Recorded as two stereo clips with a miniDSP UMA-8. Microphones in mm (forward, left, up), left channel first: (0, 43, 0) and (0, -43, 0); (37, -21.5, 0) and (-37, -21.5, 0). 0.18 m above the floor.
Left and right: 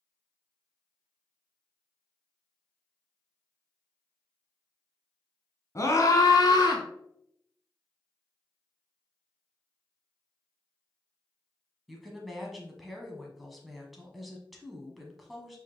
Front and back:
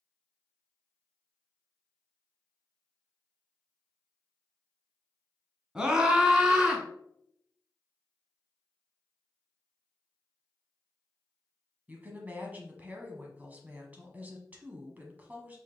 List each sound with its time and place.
5.8 s a scream: 105° left, 1.2 m; by 6.8 s 100° left, 1.7 m
11.9 s a woman speaking: straight behind, 1.0 m